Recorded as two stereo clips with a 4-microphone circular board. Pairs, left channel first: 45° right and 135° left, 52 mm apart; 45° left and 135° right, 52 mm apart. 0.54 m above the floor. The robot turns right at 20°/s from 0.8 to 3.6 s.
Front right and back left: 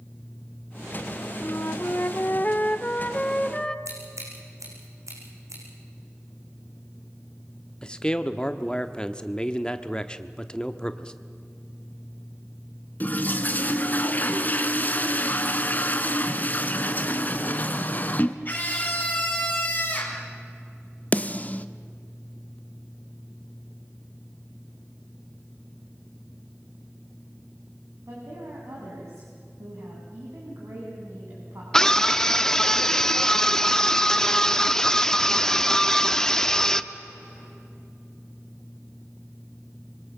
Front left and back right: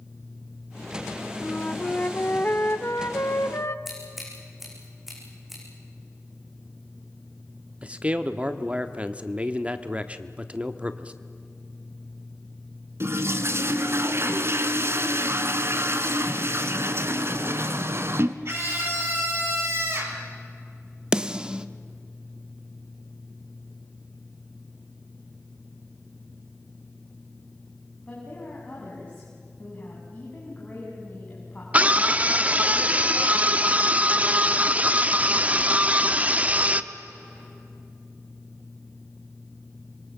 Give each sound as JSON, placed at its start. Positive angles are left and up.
{"t": 1.4, "sound": "a flute", "azimuth_deg": -20, "distance_m": 0.9}
{"t": 3.9, "sound": "scissors", "azimuth_deg": 140, "distance_m": 6.5}
{"t": 7.8, "sound": "a man speaking", "azimuth_deg": -95, "distance_m": 1.0}
{"t": 13.0, "sound": "a toilet flushing", "azimuth_deg": -100, "distance_m": 1.2}
{"t": 18.4, "sound": "a scream", "azimuth_deg": -100, "distance_m": 5.0}
{"t": 21.1, "sound": "a snare drum", "azimuth_deg": -70, "distance_m": 0.7}
{"t": 28.1, "sound": "a woman speaking", "azimuth_deg": 110, "distance_m": 5.0}
{"t": 31.7, "sound": "a scream", "azimuth_deg": -110, "distance_m": 0.7}